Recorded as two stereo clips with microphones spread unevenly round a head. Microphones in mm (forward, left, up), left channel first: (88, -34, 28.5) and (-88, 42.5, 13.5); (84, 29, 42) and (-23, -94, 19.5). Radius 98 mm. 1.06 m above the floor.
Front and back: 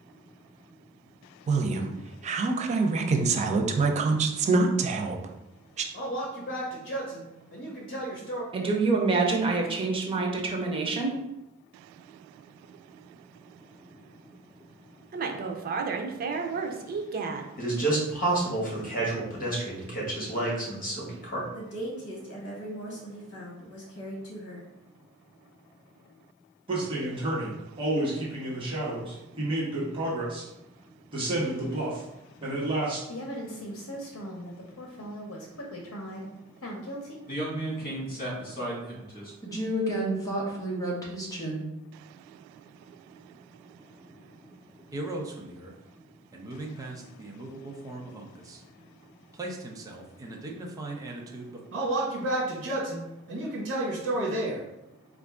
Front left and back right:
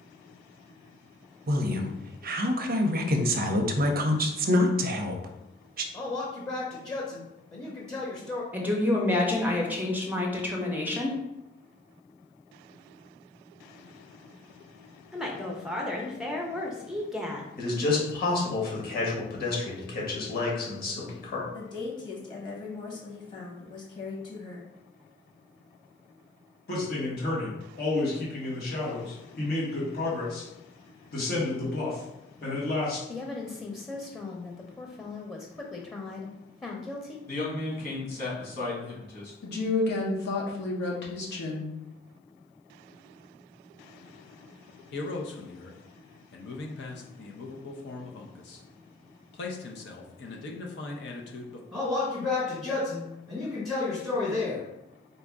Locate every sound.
1.5 s a woman speaking: 150° right, 0.5 m
5.9 s a man speaking: 20° right, 0.9 m
8.5 s a woman speaking: 170° left, 0.7 m
15.1 s a woman speaking: 150° left, 0.6 m
17.6 s a man speaking: 25° left, 1.6 m
21.5 s a woman speaking: 5° left, 1.2 m
26.7 s a man speaking: 90° left, 1.3 m
33.1 s a woman speaking: 35° right, 0.7 m
37.3 s a man speaking: 20° left, 2 m
39.4 s a woman speaking: 50° left, 1.2 m
44.9 s a man speaking: 85° left, 0.7 m
51.7 s a man speaking: 145° left, 1.4 m